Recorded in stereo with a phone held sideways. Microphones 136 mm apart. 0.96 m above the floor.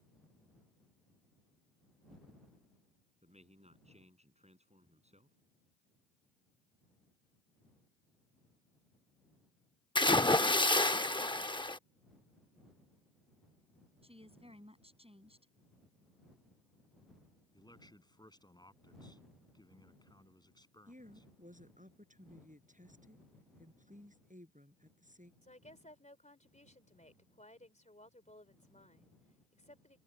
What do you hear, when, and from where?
3.2 s a man speaking: 55° right (ahead or behind)
9.9 s a splash: 35° left (ahead or behind)
14.0 s a woman speaking: 50° right (ahead or behind)
17.5 s a man speaking: 30° left (ahead or behind)
20.9 s a woman speaking: 75° right (ahead or behind)
25.4 s a woman speaking: 65° left (ahead or behind)